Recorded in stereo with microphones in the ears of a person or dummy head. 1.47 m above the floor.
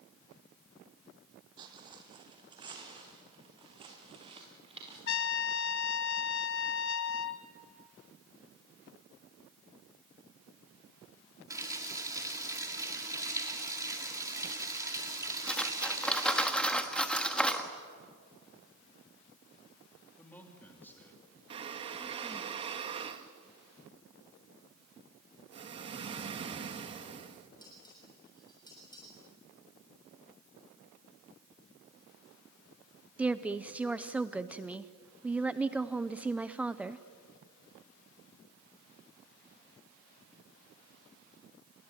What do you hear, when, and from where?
1.6 s footsteps: 25° right (ahead or behind), 3 m; by 5.0 s 30° right (ahead or behind), 6.5 m
5.1 s a trumpet: 70° left (ahead or behind), 1.0 m
11.5 s a running tap: 15° right (ahead or behind), 2.5 m
15.5 s cutlery clinking: 5° left (ahead or behind), 1.4 m
20.2 s a man speaking: 10° left (ahead or behind), 3 m
21.5 s breathing: 35° right (ahead or behind), 1.3 m
27.6 s dishes clattering: 25° left (ahead or behind), 6.5 m
33.2 s a woman speaking: centre (ahead or behind), 0.6 m